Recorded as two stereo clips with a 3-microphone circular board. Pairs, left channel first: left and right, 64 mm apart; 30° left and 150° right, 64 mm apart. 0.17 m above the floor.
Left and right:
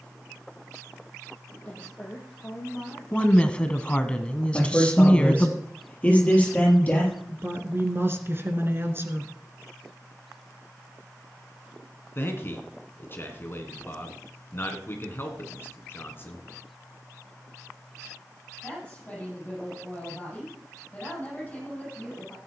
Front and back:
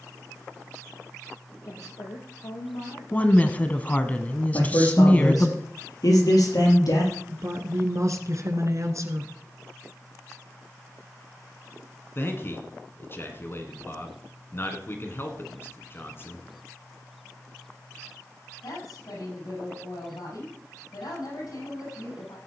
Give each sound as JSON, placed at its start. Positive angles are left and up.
{"t": 1.6, "sound": "a woman speaking", "azimuth_deg": 20, "distance_m": 4.5}
{"t": 3.1, "sound": "a woman speaking", "azimuth_deg": 45, "distance_m": 1.1}
{"t": 4.5, "sound": "a man speaking", "azimuth_deg": 20, "distance_m": 5.0}
{"t": 7.3, "sound": "a woman speaking", "azimuth_deg": -135, "distance_m": 1.8}
{"t": 12.2, "sound": "a man speaking", "azimuth_deg": 60, "distance_m": 2.0}
{"t": 18.6, "sound": "a woman speaking", "azimuth_deg": 20, "distance_m": 7.5}